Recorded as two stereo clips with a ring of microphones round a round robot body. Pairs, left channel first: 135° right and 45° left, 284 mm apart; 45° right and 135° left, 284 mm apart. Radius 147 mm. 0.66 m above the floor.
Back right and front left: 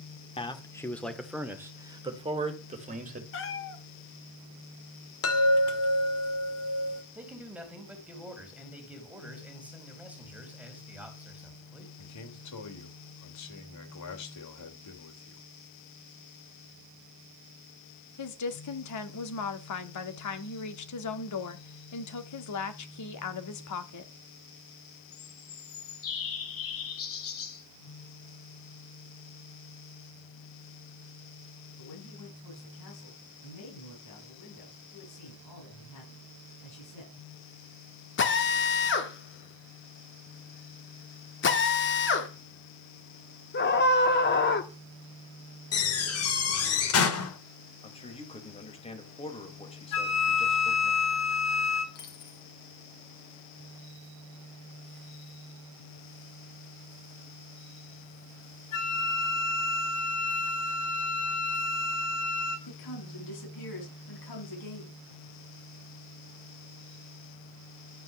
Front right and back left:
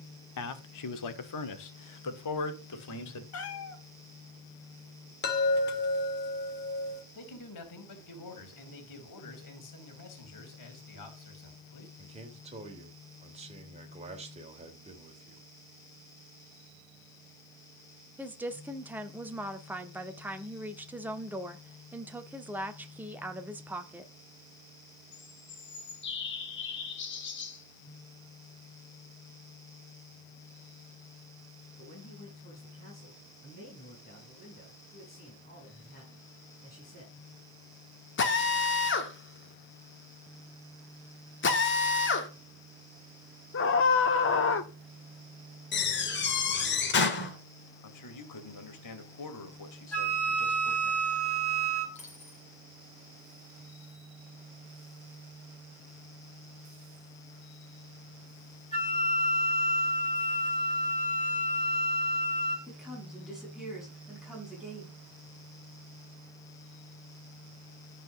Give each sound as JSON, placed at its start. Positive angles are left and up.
{"t": 0.4, "sound": "a man speaking", "azimuth_deg": -65, "distance_m": 1.7}
{"t": 3.3, "sound": "a cat meowing", "azimuth_deg": -85, "distance_m": 1.5}
{"t": 5.2, "sound": "a chime", "azimuth_deg": -100, "distance_m": 2.0}
{"t": 7.2, "sound": "a man speaking", "azimuth_deg": -40, "distance_m": 3.0}
{"t": 12.0, "sound": "a man speaking", "azimuth_deg": -155, "distance_m": 3.0}
{"t": 18.2, "sound": "a woman speaking", "azimuth_deg": -140, "distance_m": 1.7}
{"t": 25.1, "sound": "a bird", "azimuth_deg": -95, "distance_m": 2.0}
{"t": 31.8, "sound": "a man speaking", "azimuth_deg": -110, "distance_m": 7.5}
{"t": 38.2, "sound": "a drill", "azimuth_deg": -90, "distance_m": 2.0}
{"t": 43.5, "sound": "a scream", "azimuth_deg": -85, "distance_m": 1.9}
{"t": 45.7, "sound": "a door slam", "azimuth_deg": -95, "distance_m": 2.0}
{"t": 47.8, "sound": "a man speaking", "azimuth_deg": -65, "distance_m": 2.5}
{"t": 49.9, "sound": "a flute", "azimuth_deg": -130, "distance_m": 5.0}
{"t": 52.0, "sound": "a dropped coin", "azimuth_deg": -115, "distance_m": 4.0}
{"t": 58.7, "sound": "a flute", "azimuth_deg": -115, "distance_m": 9.5}
{"t": 62.7, "sound": "a woman speaking", "azimuth_deg": -135, "distance_m": 7.0}